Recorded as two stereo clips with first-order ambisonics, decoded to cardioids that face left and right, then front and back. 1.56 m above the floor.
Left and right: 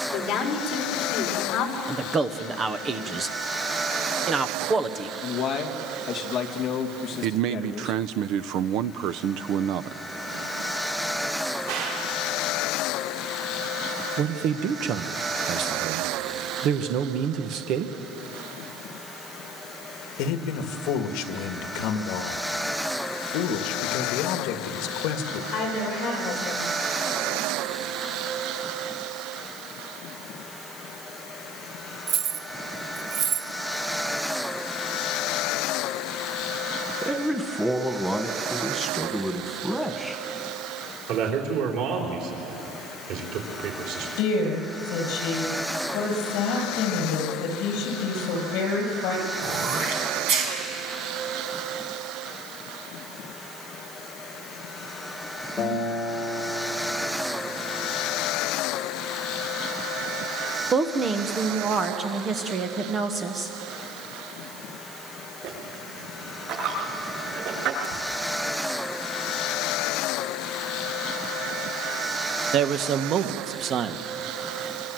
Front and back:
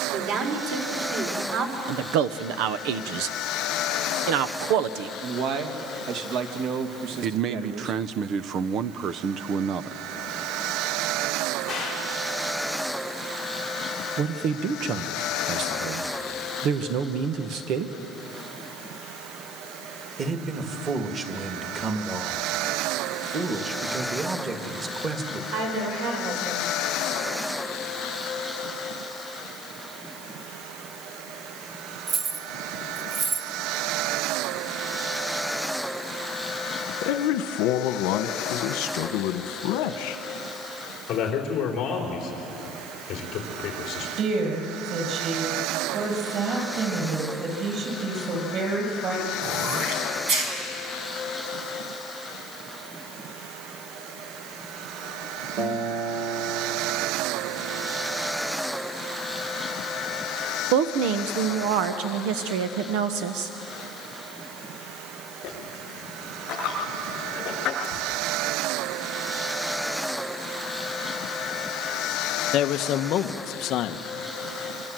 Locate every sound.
0.1 s a woman speaking: 140° left, 4.5 m
1.9 s a man speaking: 165° right, 1.0 m
5.2 s a man speaking: 150° left, 2.5 m
7.2 s a man speaking: 125° right, 0.7 m
11.7 s a gunshot: 80° right, 4 m
14.2 s a man speaking: 135° right, 1.2 m
20.2 s a man speaking: 110° left, 1.8 m
25.5 s a woman speaking: 155° left, 6.5 m
32.1 s keys jangling: 125° right, 1.0 m
37.0 s a man speaking: straight ahead, 1.3 m
41.1 s a man speaking: 55° right, 4 m
44.2 s a woman speaking: 125° left, 8.5 m
49.4 s throat clearing: 135° right, 4 m
55.6 s a guitar: 175° left, 3.5 m
60.7 s a woman speaking: 160° right, 1.1 m
65.4 s a dropped coin: 45° right, 7 m
67.8 s tearing paper: 130° right, 3 m
72.5 s a man speaking: 40° right, 0.9 m